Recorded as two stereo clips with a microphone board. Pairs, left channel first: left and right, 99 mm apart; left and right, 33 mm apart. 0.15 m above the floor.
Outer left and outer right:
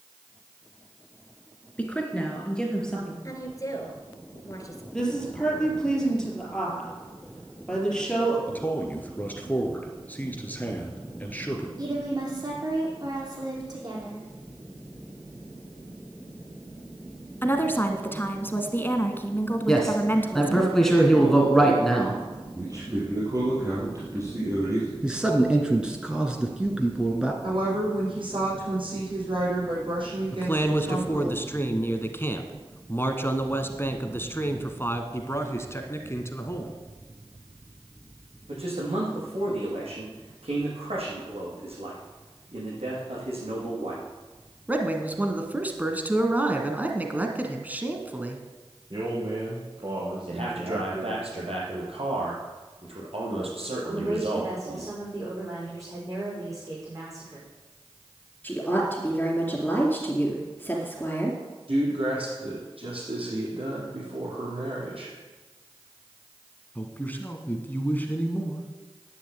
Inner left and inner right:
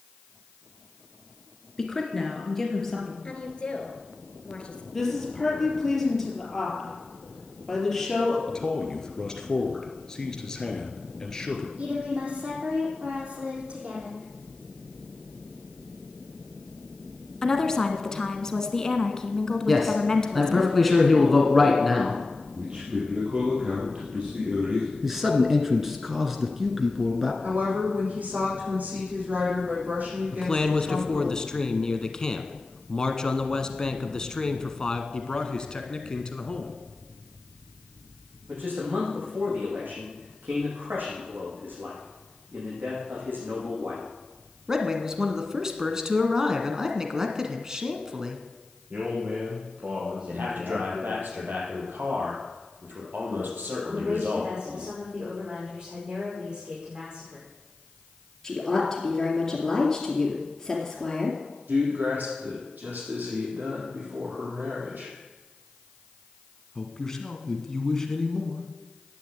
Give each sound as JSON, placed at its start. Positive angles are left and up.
{"t": 1.8, "sound": "a woman speaking", "side_deg": 15, "distance_m": 2.0}
{"t": 3.2, "sound": "a woman speaking", "side_deg": 35, "distance_m": 2.5}
{"t": 4.9, "sound": "a woman speaking", "side_deg": 5, "distance_m": 4.0}
{"t": 8.5, "sound": "a man speaking", "side_deg": 15, "distance_m": 2.5}
{"t": 11.8, "sound": "a woman speaking", "side_deg": -40, "distance_m": 5.5}
{"t": 17.4, "sound": "a woman speaking", "side_deg": 20, "distance_m": 1.4}
{"t": 19.7, "sound": "a man speaking", "side_deg": 5, "distance_m": 2.0}
{"t": 22.6, "sound": "a man speaking", "side_deg": -35, "distance_m": 4.0}
{"t": 25.0, "sound": "a man speaking", "side_deg": -10, "distance_m": 1.6}
{"t": 27.4, "sound": "a woman speaking", "side_deg": -60, "distance_m": 7.5}
{"t": 30.3, "sound": "a man speaking", "side_deg": 25, "distance_m": 1.3}
{"t": 35.1, "sound": "a man speaking", "side_deg": 25, "distance_m": 1.5}
{"t": 38.5, "sound": "a man speaking", "side_deg": -80, "distance_m": 7.5}
{"t": 44.7, "sound": "a man speaking", "side_deg": -15, "distance_m": 1.6}
{"t": 48.9, "sound": "a man speaking", "side_deg": -45, "distance_m": 4.0}
{"t": 50.3, "sound": "a man speaking", "side_deg": -75, "distance_m": 5.0}
{"t": 53.8, "sound": "a woman speaking", "side_deg": -35, "distance_m": 7.5}
{"t": 58.4, "sound": "a woman speaking", "side_deg": 15, "distance_m": 2.5}
{"t": 61.7, "sound": "a man speaking", "side_deg": -65, "distance_m": 6.5}
{"t": 66.8, "sound": "a man speaking", "side_deg": 15, "distance_m": 1.7}